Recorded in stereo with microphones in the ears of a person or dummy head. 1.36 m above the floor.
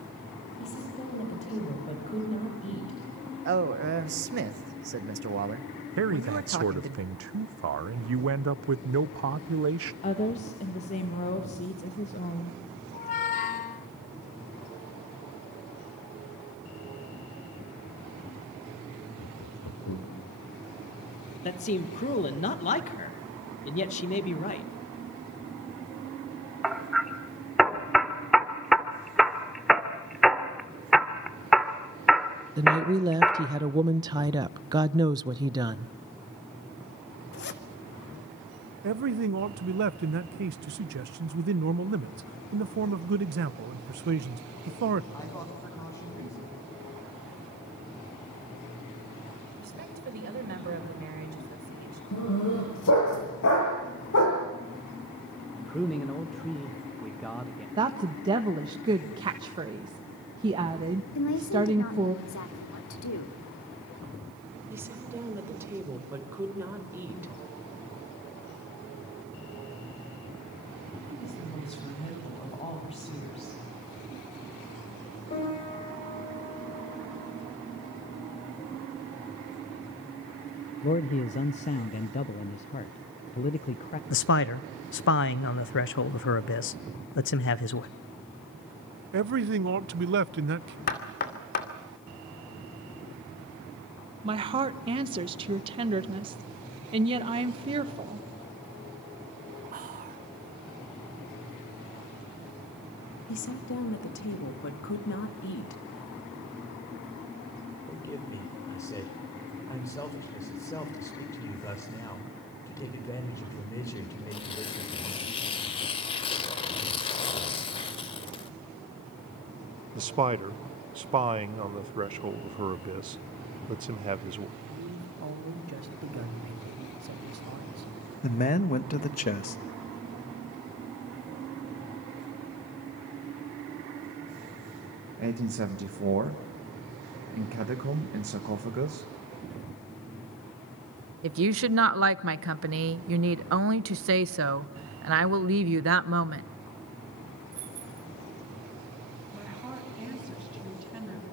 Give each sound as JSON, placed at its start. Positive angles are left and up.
{"t": 0.6, "sound": "a woman speaking", "side_deg": 25, "distance_m": 6.5}
{"t": 3.5, "sound": "a man speaking", "side_deg": -55, "distance_m": 1.6}
{"t": 6.0, "sound": "a man speaking", "side_deg": -70, "distance_m": 0.8}
{"t": 10.0, "sound": "a woman speaking", "side_deg": 35, "distance_m": 2.0}
{"t": 12.9, "sound": "a squeak", "side_deg": 40, "distance_m": 0.8}
{"t": 19.2, "sound": "laughter", "side_deg": 85, "distance_m": 2.5}
{"t": 21.4, "sound": "a man speaking", "side_deg": 40, "distance_m": 1.9}
{"t": 26.6, "sound": "hammering", "side_deg": 0, "distance_m": 1.8}
{"t": 32.6, "sound": "a woman speaking", "side_deg": -20, "distance_m": 0.7}
{"t": 37.3, "sound": "a zipper", "side_deg": 55, "distance_m": 1.8}
{"t": 38.8, "sound": "a man speaking", "side_deg": -55, "distance_m": 0.6}
{"t": 45.1, "sound": "a man speaking", "side_deg": 15, "distance_m": 9.5}
{"t": 49.6, "sound": "a woman speaking", "side_deg": -50, "distance_m": 6.0}
{"t": 52.1, "sound": "a dog barking", "side_deg": 65, "distance_m": 8.5}
{"t": 55.5, "sound": "a man speaking", "side_deg": 5, "distance_m": 1.5}
{"t": 57.8, "sound": "a woman speaking", "side_deg": -25, "distance_m": 1.5}
{"t": 61.1, "sound": "a woman speaking", "side_deg": 80, "distance_m": 2.5}
{"t": 64.7, "sound": "a woman speaking", "side_deg": -15, "distance_m": 5.5}
{"t": 71.1, "sound": "a woman speaking", "side_deg": 25, "distance_m": 8.0}
{"t": 75.3, "sound": "a piano", "side_deg": 30, "distance_m": 4.5}
{"t": 80.8, "sound": "a man speaking", "side_deg": 40, "distance_m": 0.6}
{"t": 84.1, "sound": "a man speaking", "side_deg": 60, "distance_m": 0.8}
{"t": 89.1, "sound": "a man speaking", "side_deg": -60, "distance_m": 0.6}
{"t": 90.9, "sound": "knocking", "side_deg": 40, "distance_m": 2.5}
{"t": 94.2, "sound": "a woman speaking", "side_deg": -30, "distance_m": 1.7}
{"t": 99.7, "sound": "whispering", "side_deg": -40, "distance_m": 1.7}
{"t": 103.3, "sound": "a woman speaking", "side_deg": 60, "distance_m": 2.5}
{"t": 107.9, "sound": "a man speaking", "side_deg": 15, "distance_m": 4.0}
{"t": 114.3, "sound": "tearing paper", "side_deg": 30, "distance_m": 2.0}
{"t": 120.0, "sound": "a man speaking", "side_deg": -25, "distance_m": 0.7}
{"t": 124.6, "sound": "a man speaking", "side_deg": -85, "distance_m": 3.5}
{"t": 128.2, "sound": "a man speaking", "side_deg": 35, "distance_m": 1.1}
{"t": 135.2, "sound": "a man speaking", "side_deg": -50, "distance_m": 1.5}
{"t": 141.2, "sound": "a woman speaking", "side_deg": -70, "distance_m": 0.9}
{"t": 147.5, "sound": "keys jangling", "side_deg": -55, "distance_m": 4.5}
{"t": 149.3, "sound": "a woman speaking", "side_deg": -5, "distance_m": 9.0}